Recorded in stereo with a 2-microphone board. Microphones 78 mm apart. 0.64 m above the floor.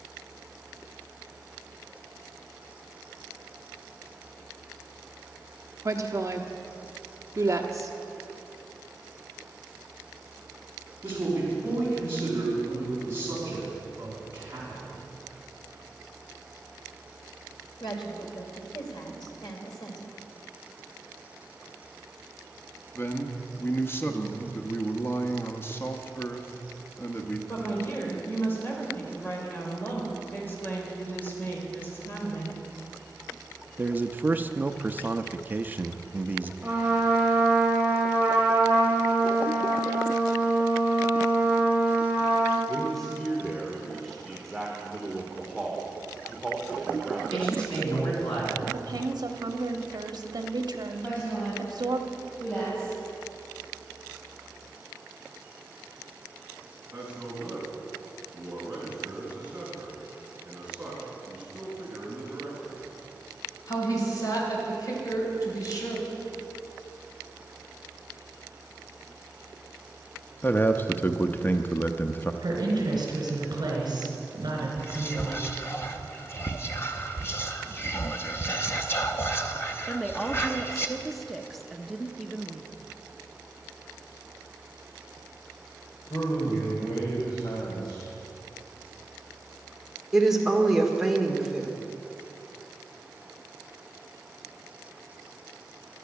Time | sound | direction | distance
5.8 | a woman speaking | 40° right (ahead or behind) | 1.1 m
11.0 | a man speaking | 30° right (ahead or behind) | 5.5 m
17.8 | a woman speaking | 75° left (ahead or behind) | 2 m
22.9 | a man speaking | 30° left (ahead or behind) | 1.0 m
27.5 | a woman speaking | 30° left (ahead or behind) | 3 m
33.8 | a man speaking | 25° right (ahead or behind) | 0.5 m
36.6 | a trumpet | 20° right (ahead or behind) | 3 m
42.7 | a man speaking | 5° left (ahead or behind) | 1.5 m
47.3 | a man speaking | 80° left | 5 m
48.7 | a woman speaking | 60° right (ahead or behind) | 1.1 m
51.0 | a woman speaking | 20° left (ahead or behind) | 4 m
56.9 | a man speaking | 15° right (ahead or behind) | 5 m
63.7 | a woman speaking | 50° left (ahead or behind) | 3.5 m
70.4 | a man speaking | 25° left (ahead or behind) | 0.5 m
72.4 | a woman speaking | 60° right (ahead or behind) | 4 m
74.8 | whispering | 30° left (ahead or behind) | 0.7 m
79.9 | a woman speaking | centre (ahead or behind) | 0.7 m
86.1 | a man speaking | 65° left (ahead or behind) | 2.5 m
90.1 | a woman speaking | 5° right (ahead or behind) | 1.6 m